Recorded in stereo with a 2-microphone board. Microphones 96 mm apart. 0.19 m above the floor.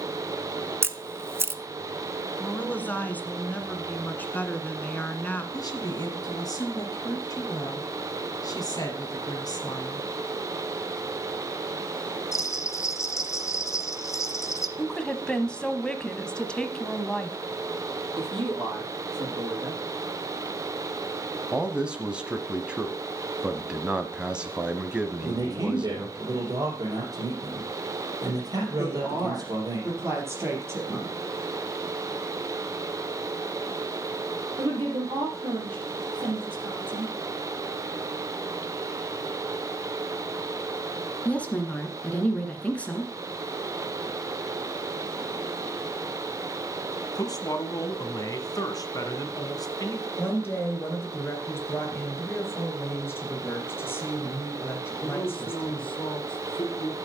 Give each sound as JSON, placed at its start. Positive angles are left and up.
{"t": 0.8, "sound": "a camera shutter", "side_deg": -25, "distance_m": 0.6}
{"t": 2.4, "sound": "a woman speaking", "side_deg": 20, "distance_m": 1.7}
{"t": 5.5, "sound": "a woman speaking", "side_deg": 45, "distance_m": 2.0}
{"t": 12.3, "sound": "a bell", "side_deg": 35, "distance_m": 0.6}
{"t": 14.8, "sound": "a woman speaking", "side_deg": 10, "distance_m": 1.0}
{"t": 18.2, "sound": "a man speaking", "side_deg": -55, "distance_m": 7.0}
{"t": 21.5, "sound": "a man speaking", "side_deg": -10, "distance_m": 1.1}
{"t": 25.2, "sound": "a man speaking", "side_deg": -40, "distance_m": 4.5}
{"t": 28.8, "sound": "a woman speaking", "side_deg": -30, "distance_m": 4.0}
{"t": 34.6, "sound": "a woman speaking", "side_deg": -65, "distance_m": 4.0}
{"t": 41.2, "sound": "a woman speaking", "side_deg": 15, "distance_m": 1.9}
{"t": 47.1, "sound": "a man speaking", "side_deg": 40, "distance_m": 1.5}
{"t": 50.2, "sound": "a woman speaking", "side_deg": 20, "distance_m": 3.5}
{"t": 55.0, "sound": "a man speaking", "side_deg": 70, "distance_m": 3.5}